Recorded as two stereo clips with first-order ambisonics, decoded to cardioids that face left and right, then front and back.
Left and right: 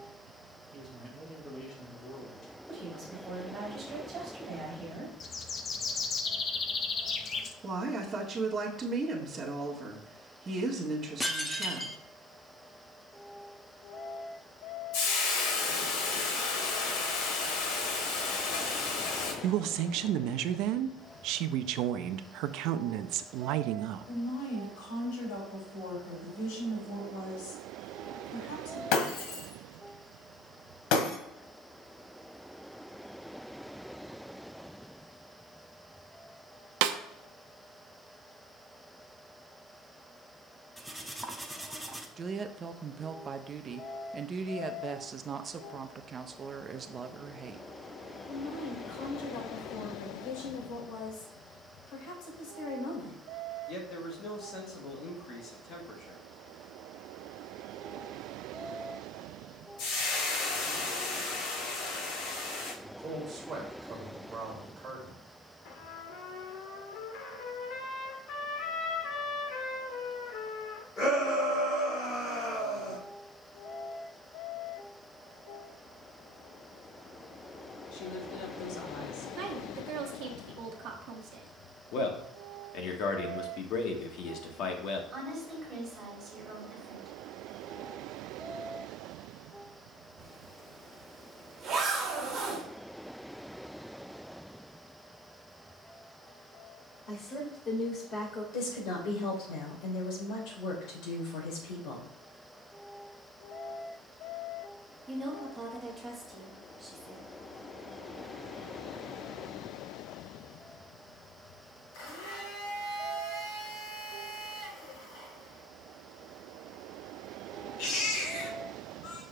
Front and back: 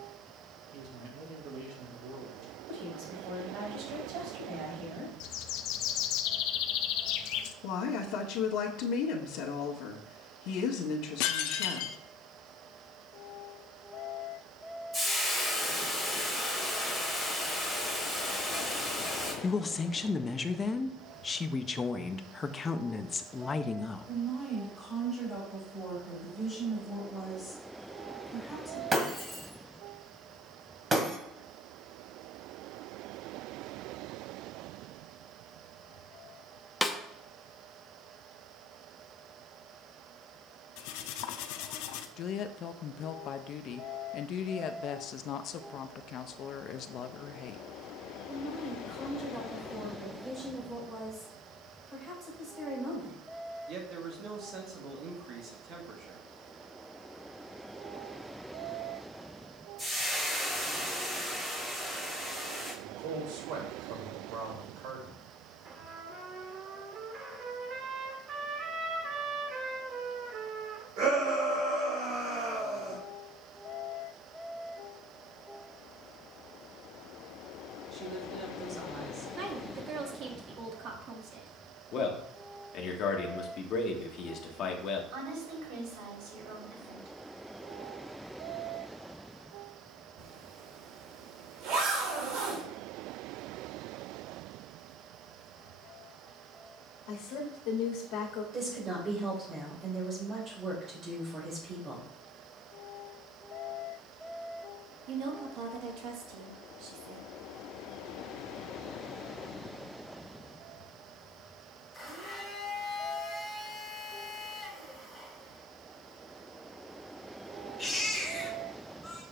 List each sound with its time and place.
0.7 s a man speaking: 160° right, 2 m; by 2.6 s 135° left, 3 m
2.7 s a woman speaking: 155° right, 4.5 m
5.2 s a bird: 25° left, 0.6 m
7.6 s a woman speaking: 15° right, 1.4 m
11.2 s dishes clattering: 10° left, 0.7 m
14.9 s frying: 95° left, 2 m
19.4 s a woman speaking: 70° right, 0.5 m
24.1 s a woman speaking: 90° left, 4.5 m
28.9 s breaking glass: 105° left, 1.9 m
36.8 s a snare drum: 90° right, 0.7 m
40.8 s cutlery clinking: straight ahead, 0.7 m
42.2 s a woman speaking: 30° right, 0.5 m
48.3 s a woman speaking: 110° left, 3.5 m
53.7 s a man speaking: 140° left, 1.9 m
59.8 s frying: 105° left, 2.5 m
62.8 s a man speaking: 160° right, 3 m
65.7 s a trumpet: 125° left, 1.2 m
71.0 s a shout: 155° left, 4 m
77.9 s a woman speaking: 115° left, 2.0 m
79.4 s a woman speaking: 130° right, 1.6 m
81.9 s a man speaking: 50° left, 1.4 m
85.1 s a woman speaking: 160° right, 4.5 m
90.2 s a zipper: 150° right, 2 m
97.1 s a woman speaking: 30° left, 1.8 m
98.5 s a woman speaking: 115° left, 3.5 m
105.1 s a woman speaking: 170° right, 1.5 m
111.9 s a blender: 90° left, 4.5 m
117.8 s a baby crying: 95° left, 2.5 m